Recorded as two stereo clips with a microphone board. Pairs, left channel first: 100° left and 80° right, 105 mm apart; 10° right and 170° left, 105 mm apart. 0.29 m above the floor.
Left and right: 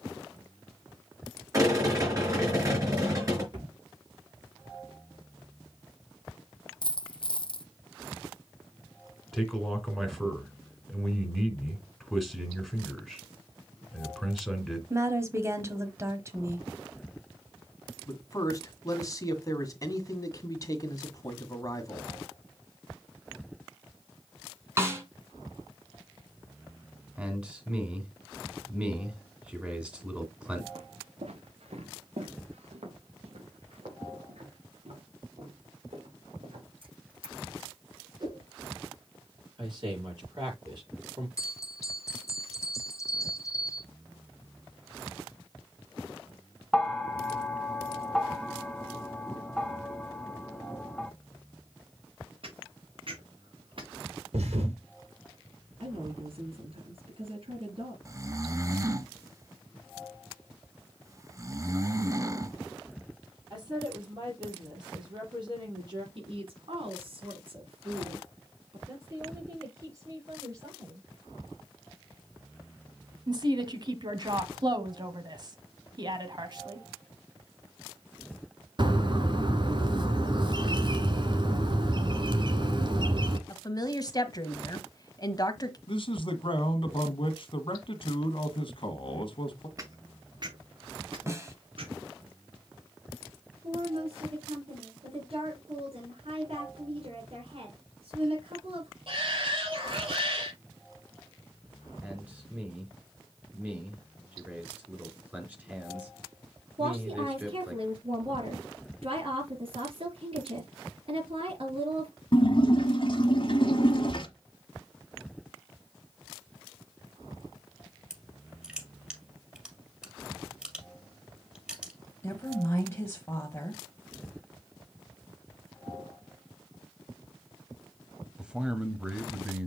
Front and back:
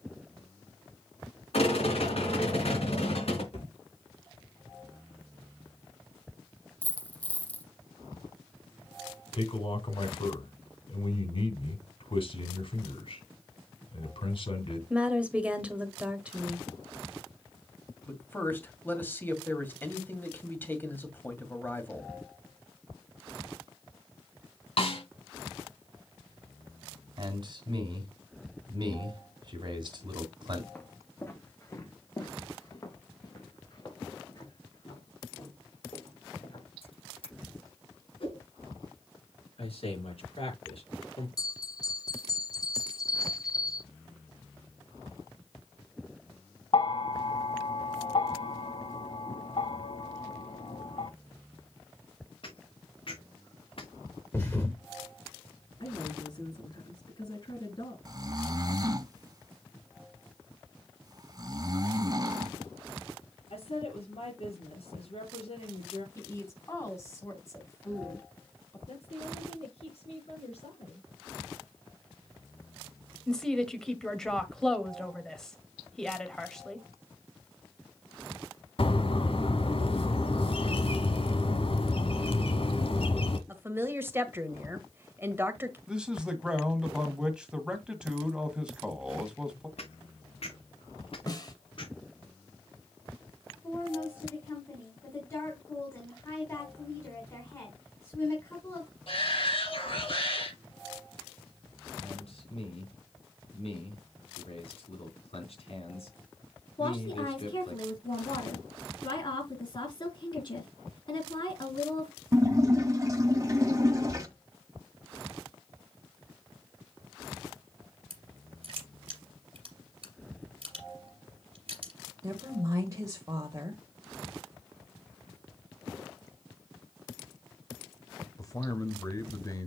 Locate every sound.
1.5 s a rattle: 25° right, 4.5 m
3.5 s a thud: 35° right, 5.5 m
6.8 s a dropped coin: 65° left, 0.8 m
9.3 s a man speaking: 10° left, 2.5 m
14.9 s a woman speaking: 120° right, 1.3 m
18.1 s a man speaking: 55° left, 1.9 m
24.8 s a snare drum: 15° right, 2.5 m
27.2 s a man speaking: 160° right, 2.5 m
30.8 s footsteps: 85° right, 1.4 m; by 36.7 s 55° right, 4.5 m
36.8 s a camera shutter: 40° right, 5 m
38.2 s a whoosh: 35° right, 4 m
39.6 s a man speaking: 35° right, 5.5 m
41.4 s a bell: 40° left, 1.7 m
46.7 s a bell: 15° left, 0.7 m
52.4 s footsteps: 50° right, 3.5 m; by 53.9 s 40° right, 2 m
54.3 s a thud: 80° right, 2.5 m
55.8 s a woman speaking: 55° right, 6 m
58.0 s snoring: 135° right, 0.5 m
63.5 s a woman speaking: 30° right, 5.5 m
66.2 s a woman speaking: 70° right, 3 m
68.9 s a woman speaking: 20° right, 4.5 m
73.3 s a woman speaking: 95° right, 1.5 m
78.8 s a bird: 40° right, 1.1 m
83.5 s a woman speaking: 115° left, 1.3 m
85.9 s a man speaking: 90° left, 1.6 m
89.8 s footsteps: 20° right, 1.5 m; by 91.9 s 50° right, 2.5 m
91.3 s a snare drum: 35° right, 1.8 m
93.6 s a woman speaking: 75° right, 3 m
99.1 s a shout: 45° right, 4.5 m
102.0 s a man speaking: 5° right, 3 m
106.8 s a woman speaking: 55° right, 4 m
112.3 s a splash: 120° left, 1.4 m
118.1 s crushing: 160° right, 2 m
122.2 s a woman speaking: 145° left, 1.1 m
128.4 s a man speaking: 5° right, 1.3 m